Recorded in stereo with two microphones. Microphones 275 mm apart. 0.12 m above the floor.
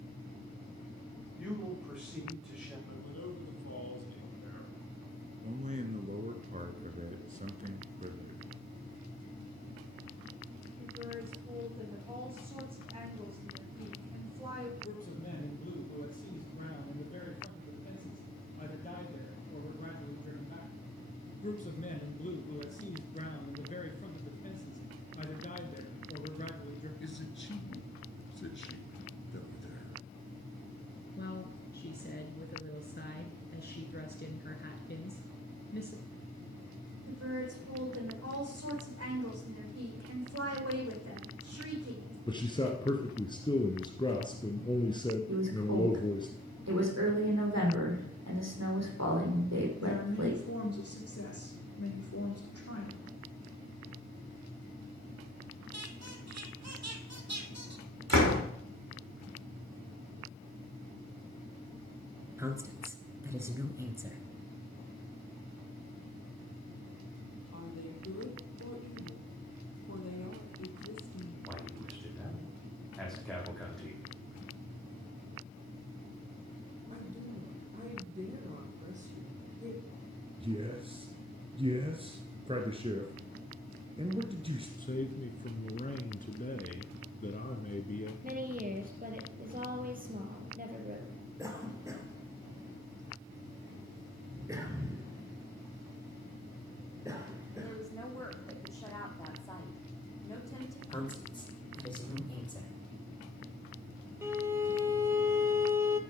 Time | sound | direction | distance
1.4 | a man speaking | 5° right (ahead or behind) | 8.5 m
2.9 | a man speaking | 65° left (ahead or behind) | 4.5 m
5.4 | a man speaking | 30° right (ahead or behind) | 1.2 m
10.8 | a woman speaking | 20° right (ahead or behind) | 7 m
14.8 | a man speaking | 30° left (ahead or behind) | 4 m
21.4 | a man speaking | 30° left (ahead or behind) | 1.6 m
27.0 | a man speaking | 45° left (ahead or behind) | 2.5 m
31.2 | a woman speaking | 40° left (ahead or behind) | 1.4 m
37.1 | a woman speaking | 60° right (ahead or behind) | 8 m
42.3 | a man speaking | 20° left (ahead or behind) | 1.5 m
45.3 | a woman speaking | 70° right (ahead or behind) | 6 m
49.8 | a woman speaking | 60° left (ahead or behind) | 5 m
55.7 | a squeak | 75° right (ahead or behind) | 1.9 m
58.1 | a door slam | 70° right (ahead or behind) | 6.5 m
62.4 | a woman speaking | 10° right (ahead or behind) | 1.9 m
67.5 | a woman speaking | 60° left (ahead or behind) | 3.5 m
71.5 | a man speaking | centre (ahead or behind) | 7 m
76.9 | a woman speaking | 25° right (ahead or behind) | 5.5 m
80.4 | a man speaking | 20° right (ahead or behind) | 1.6 m
84.8 | a man speaking | 30° left (ahead or behind) | 1.2 m
88.2 | a woman speaking | 30° right (ahead or behind) | 3.5 m
91.4 | a cough | 10° right (ahead or behind) | 3.5 m
97.5 | a woman speaking | 10° left (ahead or behind) | 5.5 m
100.9 | a woman speaking | 15° left (ahead or behind) | 5.5 m
104.2 | a violin | 10° right (ahead or behind) | 1.0 m